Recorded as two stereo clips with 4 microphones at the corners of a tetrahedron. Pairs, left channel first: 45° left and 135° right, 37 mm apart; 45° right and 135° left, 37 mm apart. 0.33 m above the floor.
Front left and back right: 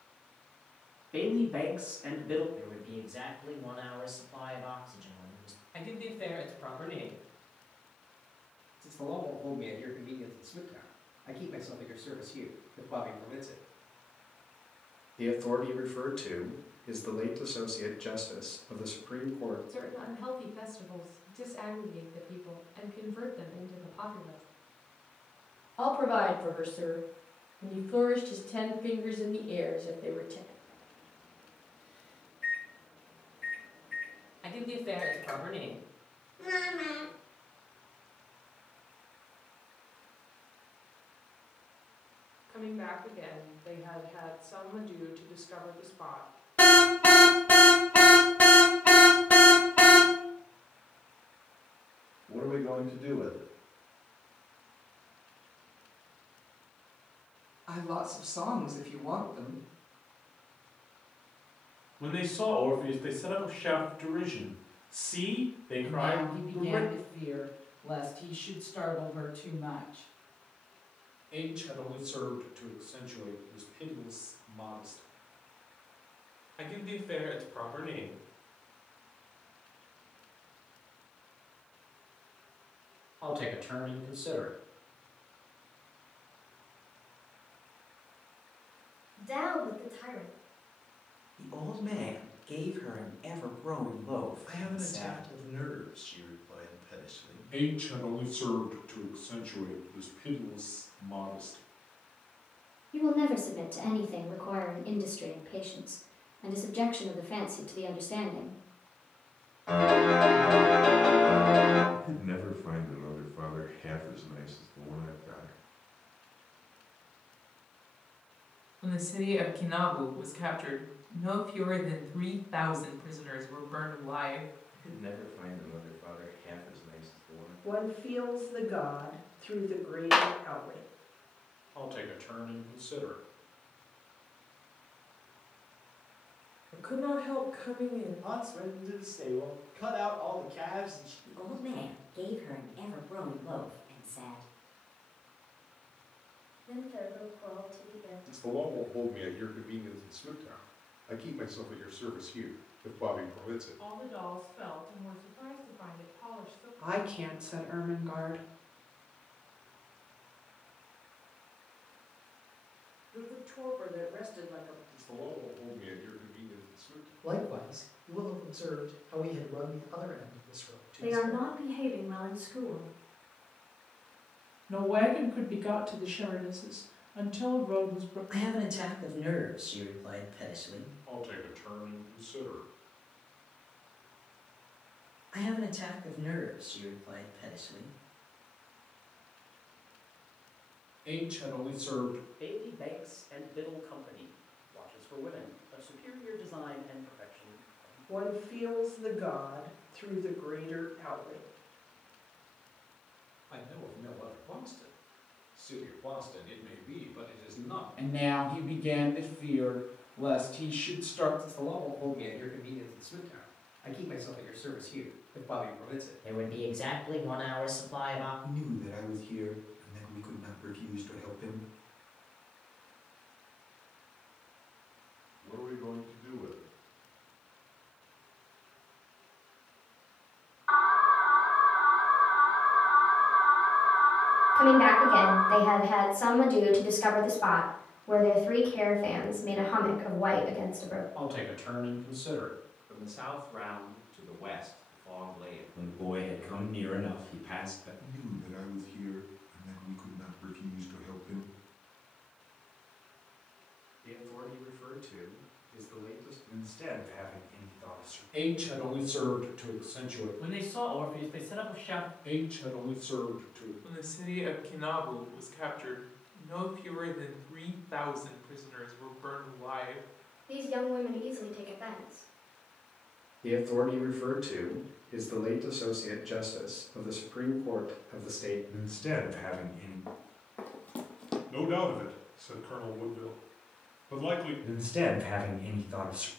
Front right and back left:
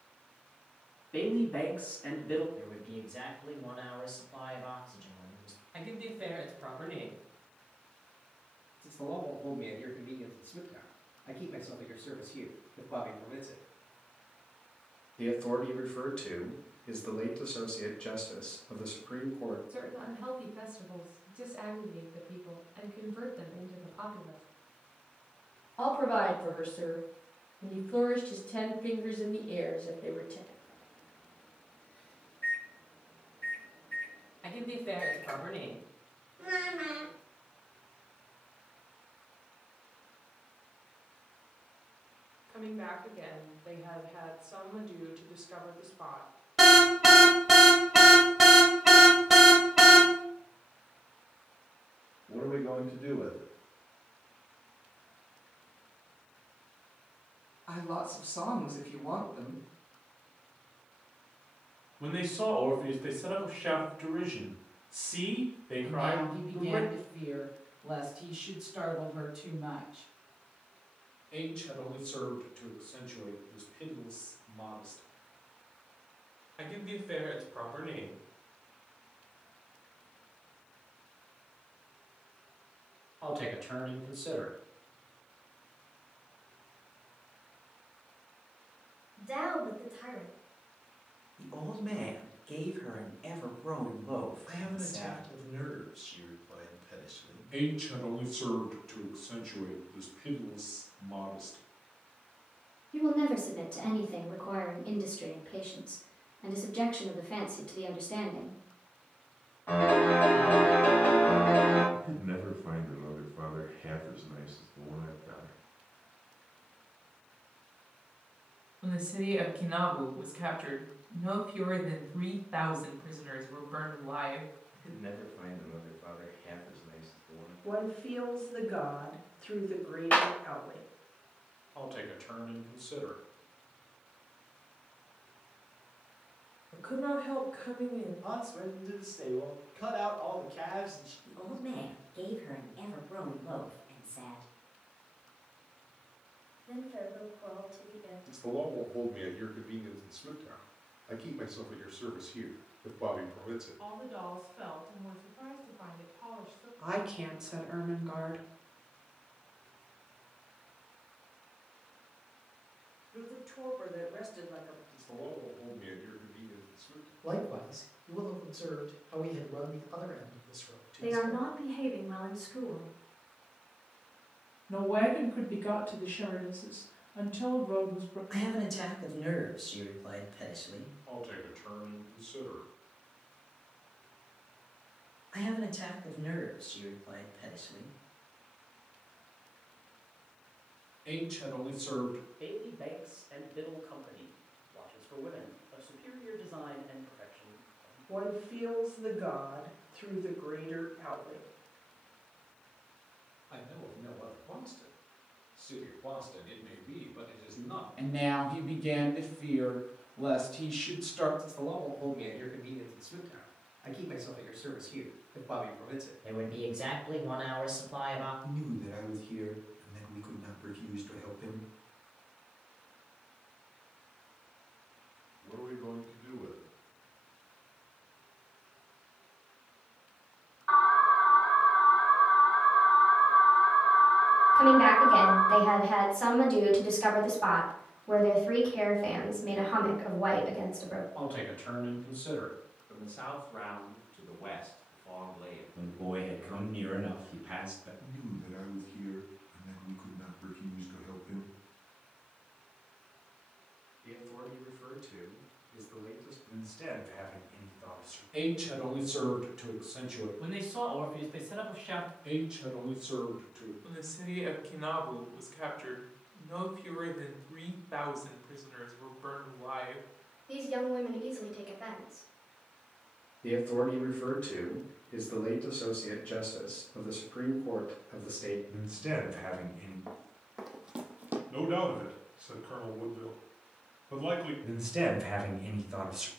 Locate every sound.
1.1 s a woman speaking: 85° right, 2 m
2.5 s a man speaking: 70° right, 1.3 m
5.7 s a man speaking: 75° left, 1.3 m
8.8 s a man speaking: 40° right, 2 m
15.2 s a man speaking: 15° right, 1.0 m
19.7 s a woman speaking: 115° left, 1.3 m
25.8 s a woman speaking: straight ahead, 1.5 m
30.5 s a microwave: 35° right, 1.5 m
34.4 s a man speaking: 40° right, 1.4 m
36.4 s a child speaking: 120° left, 1.2 m
42.5 s a woman speaking: 75° left, 1.1 m
46.6 s an alarm: 50° left, 0.7 m
52.3 s a man speaking: 55° right, 1.7 m
57.7 s a woman speaking: 60° right, 1.6 m
62.0 s a man speaking: 55° left, 1.0 m
65.8 s a woman speaking: 60° left, 1.6 m
71.3 s a man speaking: 85° right, 1.5 m
76.6 s a man speaking: 90° left, 1.1 m
83.2 s a man speaking: 130° right, 1.5 m
89.2 s a woman speaking: 170° left, 1.5 m
91.4 s a woman speaking: 10° right, 0.9 m
94.5 s a man speaking: 40° left, 1.0 m
97.5 s a man speaking: 35° left, 1.8 m
102.9 s a woman speaking: 15° left, 2 m
109.7 s a piano: 40° right, 2.0 m
111.9 s a man speaking: 130° left, 1.1 m
118.8 s a woman speaking: 145° left, 1.1 m
124.7 s a man speaking: 30° right, 0.9 m
127.6 s a woman speaking: 15° left, 1.4 m
130.1 s a clap: 50° right, 0.9 m
131.8 s a man speaking: 25° left, 0.9 m
136.7 s a woman speaking: 10° right, 1.1 m
138.2 s a man speaking: 115° right, 1.5 m
141.2 s a woman speaking: 5° right, 1.2 m
146.7 s a woman speaking: 80° left, 1.6 m
148.3 s a man speaking: 165° right, 0.9 m
153.8 s a woman speaking: 60° left, 1.8 m
156.8 s a woman speaking: 165° right, 1.0 m
163.1 s a woman speaking: 145° right, 1.0 m
164.9 s a man speaking: 85° right, 1.1 m
167.2 s a man speaking: 115° right, 1.3 m
171.0 s a woman speaking: 125° right, 1.8 m
174.7 s a woman speaking: 65° right, 1.7 m
178.3 s a man speaking: 120° right, 0.9 m
181.1 s a man speaking: 10° right, 1.1 m
185.3 s a man speaking: 95° right, 1.7 m
191.1 s a man speaking: 110° right, 1.5 m
192.4 s a woman speaking: 105° left, 1.0 m
198.1 s a woman speaking: 110° left, 1.3 m
203.5 s a man speaking: 5° right, 1.1 m
208.0 s a woman speaking: 30° left, 1.1 m
211.4 s a man speaking: 65° left, 1.6 m
216.2 s a man speaking: 90° left, 1.0 m
218.4 s a man speaking: 55° left, 1.3 m
225.4 s a man speaking: 40° left, 2 m
230.7 s an alarm: 35° right, 1.9 m
234.6 s a woman speaking: 25° left, 2.5 m
241.2 s a man speaking: 30° right, 1.9 m
242.9 s a man speaking: 55° right, 1.5 m
245.8 s a man speaking: 115° left, 1.3 m
248.0 s a man speaking: 55° right, 1.6 m
254.0 s a man speaking: 50° left, 2 m
256.5 s a man speaking: 20° left, 1.2 m
258.3 s a man speaking: 155° right, 1.4 m
260.4 s a man speaking: 65° left, 1.7 m
262.2 s a man speaking: 80° left, 1.5 m
263.8 s a woman speaking: 40° left, 0.9 m
270.5 s a woman speaking: 145° right, 1.3 m
273.4 s a man speaking: 55° right, 1.2 m
278.7 s a man speaking: 90° left, 0.9 m
280.1 s running footsteps: 25° left, 1.0 m; by 281.4 s 125° left, 0.5 m
281.5 s a man speaking: 115° left, 1.2 m
284.6 s a man speaking: 155° right, 1.0 m